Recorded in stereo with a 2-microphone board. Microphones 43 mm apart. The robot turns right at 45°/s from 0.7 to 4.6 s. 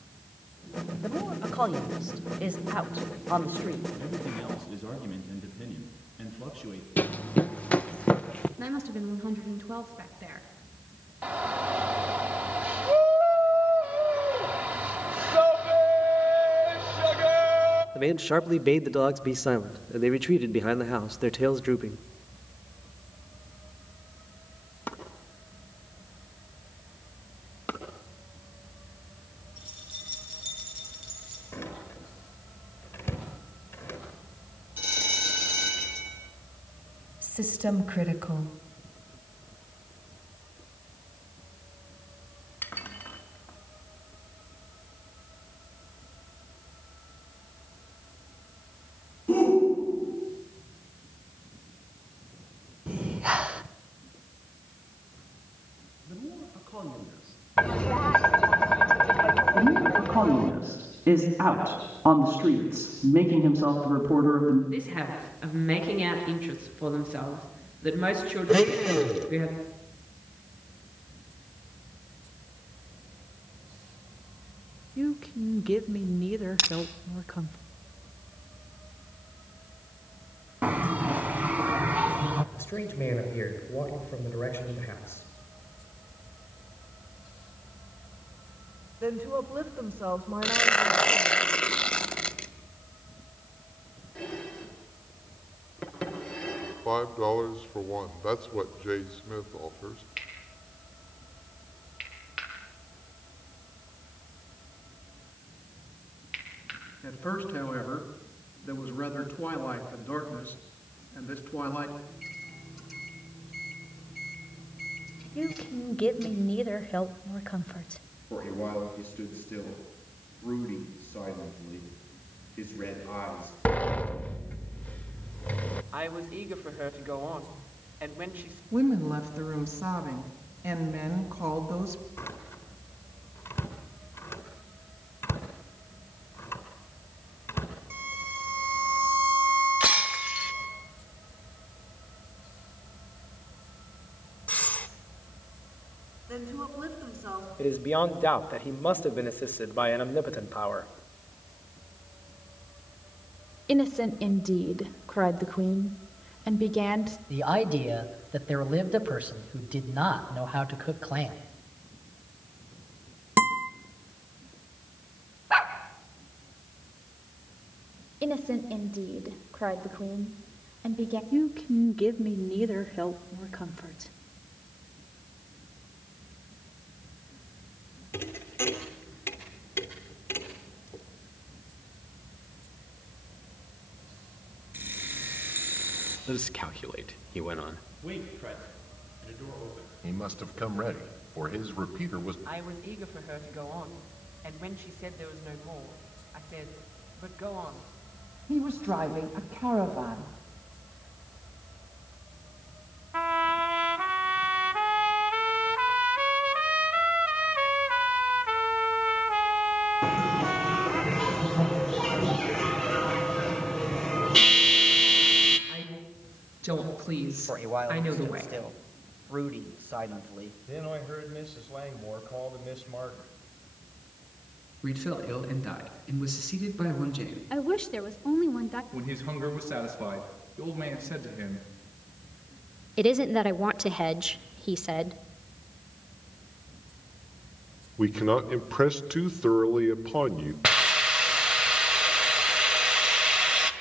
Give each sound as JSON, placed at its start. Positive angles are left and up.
{"t": 1.0, "sound": "a woman speaking", "azimuth_deg": 150, "distance_m": 2.5}
{"t": 4.0, "sound": "a man speaking", "side_deg": -30, "distance_m": 4.0}
{"t": 7.0, "sound": "running footsteps", "side_deg": 45, "distance_m": 0.6}
{"t": 8.6, "sound": "a woman speaking", "side_deg": -80, "distance_m": 4.0}
{"t": 11.2, "sound": "a shout", "side_deg": -45, "distance_m": 1.8}
{"t": 17.9, "sound": "a man speaking", "side_deg": -5, "distance_m": 0.8}
{"t": 24.9, "sound": "chopping", "side_deg": 40, "distance_m": 3.0}
{"t": 29.6, "sound": "keys jangling", "side_deg": -15, "distance_m": 9.0}
{"t": 31.5, "sound": "a door slam", "side_deg": 60, "distance_m": 5.5}
{"t": 34.8, "sound": "a bell", "side_deg": -45, "distance_m": 8.0}
{"t": 37.2, "sound": "a woman speaking", "side_deg": -40, "distance_m": 2.0}
{"t": 42.6, "sound": "dishes clattering", "side_deg": 45, "distance_m": 3.0}
{"t": 49.3, "sound": "a shout", "side_deg": 35, "distance_m": 5.0}
{"t": 52.9, "sound": "breathing", "side_deg": -30, "distance_m": 0.7}
{"t": 56.1, "sound": "a woman speaking", "side_deg": -20, "distance_m": 6.0}
{"t": 57.6, "sound": "tapping", "side_deg": 25, "distance_m": 1.4}
{"t": 59.5, "sound": "a woman speaking", "side_deg": -70, "distance_m": 4.0}
{"t": 64.7, "sound": "a woman speaking", "side_deg": -30, "distance_m": 6.0}
{"t": 68.5, "sound": "a blender", "side_deg": -10, "distance_m": 1.8}
{"t": 75.0, "sound": "a woman speaking", "side_deg": 0, "distance_m": 0.8}
{"t": 76.6, "sound": "crushing", "side_deg": -65, "distance_m": 3.0}
{"t": 80.6, "sound": "a bell", "side_deg": -40, "distance_m": 1.4}
{"t": 82.5, "sound": "a man speaking", "side_deg": 60, "distance_m": 6.5}
{"t": 89.0, "sound": "a woman speaking", "side_deg": -50, "distance_m": 1.4}
{"t": 90.4, "sound": "tearing paper", "side_deg": 20, "distance_m": 1.3}
{"t": 94.2, "sound": "dishes clattering", "side_deg": 15, "distance_m": 5.0}
{"t": 96.8, "sound": "a man speaking", "side_deg": 15, "distance_m": 1.1}
{"t": 100.2, "sound": "cutlery clinking", "side_deg": -15, "distance_m": 5.0}
{"t": 107.0, "sound": "a man speaking", "side_deg": 40, "distance_m": 4.0}
{"t": 112.1, "sound": "a microwave", "side_deg": -5, "distance_m": 5.0}
{"t": 115.3, "sound": "a woman speaking", "side_deg": 25, "distance_m": 1.2}
{"t": 118.3, "sound": "a man speaking", "side_deg": 40, "distance_m": 8.5}
{"t": 123.7, "sound": "a sliding door", "side_deg": 35, "distance_m": 0.6}
{"t": 125.9, "sound": "a woman speaking", "side_deg": -45, "distance_m": 1.9}
{"t": 128.7, "sound": "a woman speaking", "side_deg": -80, "distance_m": 4.0}
{"t": 132.2, "sound": "a door slam", "side_deg": 65, "distance_m": 3.0}
{"t": 137.9, "sound": "a violin", "side_deg": -65, "distance_m": 5.0}
{"t": 139.8, "sound": "breaking glass", "side_deg": -35, "distance_m": 1.1}
{"t": 144.5, "sound": "breathing", "side_deg": 40, "distance_m": 0.9}
{"t": 146.3, "sound": "a woman speaking", "side_deg": -70, "distance_m": 5.5}
{"t": 147.6, "sound": "a man speaking", "side_deg": 45, "distance_m": 1.3}
{"t": 153.7, "sound": "a woman speaking", "side_deg": 0, "distance_m": 1.2}
{"t": 157.3, "sound": "a man speaking", "side_deg": -35, "distance_m": 2.5}
{"t": 163.4, "sound": "a guitar", "side_deg": -45, "distance_m": 0.9}
{"t": 165.5, "sound": "a dog barking", "side_deg": -20, "distance_m": 1.5}
{"t": 168.2, "sound": "a woman speaking", "side_deg": -45, "distance_m": 1.9}
{"t": 171.3, "sound": "a woman speaking", "side_deg": 0, "distance_m": 0.9}
{"t": 178.1, "sound": "a thud", "side_deg": 65, "distance_m": 3.0}
{"t": 184.7, "sound": "keys jangling", "side_deg": -55, "distance_m": 5.5}
{"t": 186.3, "sound": "a man speaking", "side_deg": 25, "distance_m": 0.9}
{"t": 188.0, "sound": "a man speaking", "side_deg": -40, "distance_m": 8.5}
{"t": 190.0, "sound": "a man speaking", "side_deg": -30, "distance_m": 2.5}
{"t": 192.4, "sound": "a woman speaking", "side_deg": -65, "distance_m": 2.5}
{"t": 198.5, "sound": "a woman speaking", "side_deg": -65, "distance_m": 2.5}
{"t": 203.1, "sound": "a trumpet", "side_deg": -30, "distance_m": 0.9}
{"t": 210.0, "sound": "a bell", "side_deg": 10, "distance_m": 2.0}
{"t": 215.7, "sound": "a woman speaking", "side_deg": -75, "distance_m": 6.0}
{"t": 217.5, "sound": "a man speaking", "side_deg": -45, "distance_m": 1.7}
{"t": 220.7, "sound": "a man speaking", "side_deg": -20, "distance_m": 1.7}
{"t": 224.8, "sound": "a man speaking", "side_deg": -5, "distance_m": 5.5}
{"t": 227.5, "sound": "a woman speaking", "side_deg": 15, "distance_m": 1.1}
{"t": 228.9, "sound": "a man speaking", "side_deg": -70, "distance_m": 5.0}
{"t": 233.0, "sound": "a woman speaking", "side_deg": -15, "distance_m": 0.8}
{"t": 238.0, "sound": "a man speaking", "side_deg": -15, "distance_m": 1.2}
{"t": 240.6, "sound": "a hiss", "side_deg": -20, "distance_m": 1.8}